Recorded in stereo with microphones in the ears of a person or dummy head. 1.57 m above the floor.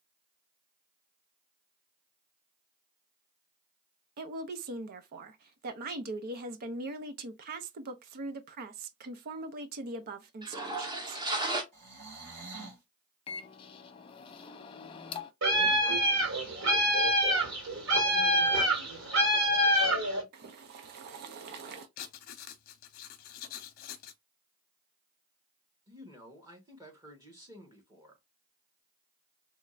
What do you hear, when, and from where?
4.2 s a woman speaking: 50° right (ahead or behind), 0.7 m
10.4 s a toilet flushing: 20° right (ahead or behind), 1.0 m
11.7 s snoring: 50° right (ahead or behind), 3 m
13.3 s a microwave: 25° left (ahead or behind), 0.7 m
15.4 s a scream: 70° right (ahead or behind), 3 m
20.3 s boiling: 55° right (ahead or behind), 0.7 m
22.0 s writing: 50° left (ahead or behind), 0.7 m
25.9 s a man speaking: 15° right (ahead or behind), 1.2 m